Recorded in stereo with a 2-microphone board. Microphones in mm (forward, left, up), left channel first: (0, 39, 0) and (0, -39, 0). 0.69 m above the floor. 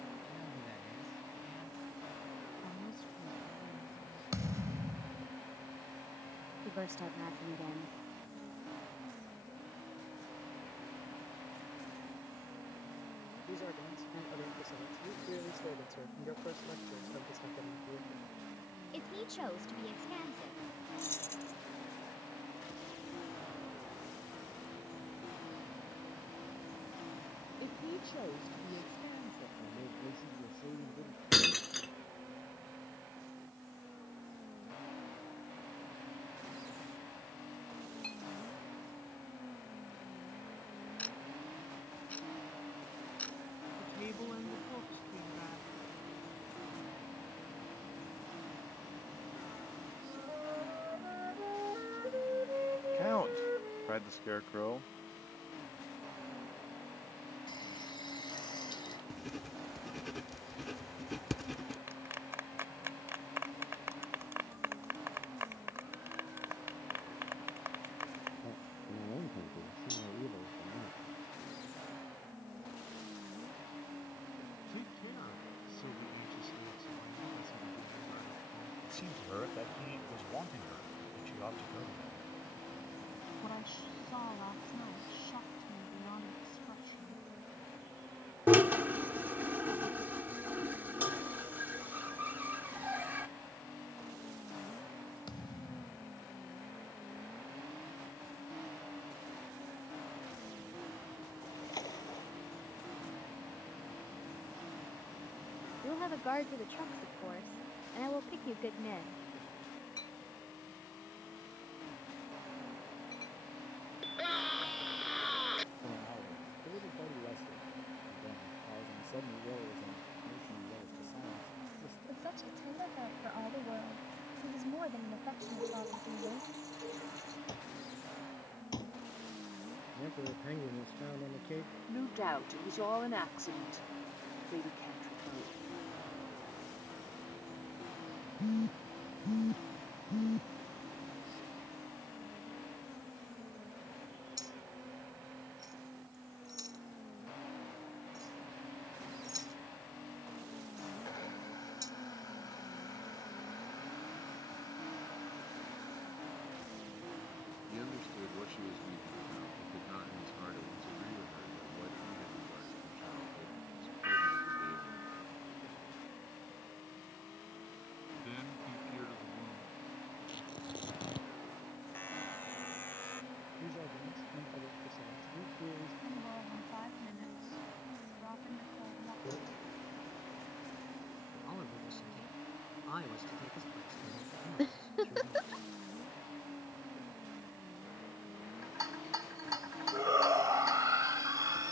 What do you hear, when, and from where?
0.2 s a man speaking: 5° left (ahead or behind)
2.6 s a woman speaking: 80° left
4.3 s a thud: 45° right (ahead or behind)
6.7 s a woman speaking: 30° right (ahead or behind)
13.5 s a man speaking: 45° left (ahead or behind)
18.9 s a woman speaking: 5° left (ahead or behind)
21.0 s keys jangling: 35° left (ahead or behind)
27.6 s a woman speaking: 80° left
29.6 s a man speaking: 75° left (ahead or behind)
31.3 s breaking glass: 5° right (ahead or behind)
38.0 s a clink: 15° left (ahead or behind)
41.0 s ticking: 20° left (ahead or behind)
43.8 s a woman speaking: 25° left (ahead or behind)
50.0 s a flute: 40° right (ahead or behind)
52.9 s a man speaking: 35° left (ahead or behind)
57.5 s a running tap: 80° left
59.1 s writing: centre (ahead or behind)
61.9 s a clap: 35° right (ahead or behind)
68.4 s a man speaking: 85° left
69.9 s cutlery clinking: 75° left (ahead or behind)
74.7 s a man speaking: 75° left (ahead or behind)
78.8 s a man speaking: 10° left (ahead or behind)
83.4 s a woman speaking: 70° left (ahead or behind)
88.5 s a drill: 25° right (ahead or behind)
95.3 s a thud: 85° left
101.4 s a splash: 55° left (ahead or behind)
105.8 s a woman speaking: 25° left (ahead or behind)
110.0 s a clink: 60° left (ahead or behind)
114.0 s a scream: centre (ahead or behind)
115.8 s a man speaking: 30° left (ahead or behind)
122.1 s a woman speaking: 45° right (ahead or behind)
125.4 s dripping: 50° right (ahead or behind)
127.5 s an alarm clock: 60° left (ahead or behind)
129.9 s a man speaking: 20° left (ahead or behind)
131.9 s a woman speaking: 35° left (ahead or behind)
138.4 s a phone buzzing: 55° left (ahead or behind)
144.4 s keys jangling: 55° right (ahead or behind)
151.1 s a blender: 55° left (ahead or behind)
157.7 s a man speaking: 15° right (ahead or behind)
164.0 s a bell: 35° right (ahead or behind)
168.2 s a man speaking: 5° left (ahead or behind)
170.3 s tearing paper: 80° left
171.9 s a buzzer: 25° left (ahead or behind)
173.6 s a man speaking: 5° left (ahead or behind)
176.0 s a woman speaking: 5° left (ahead or behind)
179.2 s a drill: 55° left (ahead or behind)
181.3 s a man speaking: 15° left (ahead or behind)
184.6 s a giggle: centre (ahead or behind)
188.6 s a rattle: 45° right (ahead or behind)
189.9 s a shout: 45° right (ahead or behind)